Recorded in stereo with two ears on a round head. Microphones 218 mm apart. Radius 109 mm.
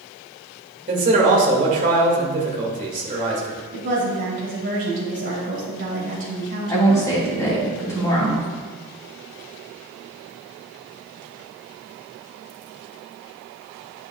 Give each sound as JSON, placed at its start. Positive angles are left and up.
{"t": 0.9, "sound": "a man speaking", "side_deg": -35, "distance_m": 1.8}
{"t": 3.7, "sound": "a woman speaking", "side_deg": -50, "distance_m": 3.0}
{"t": 6.7, "sound": "a woman speaking", "side_deg": 15, "distance_m": 2.5}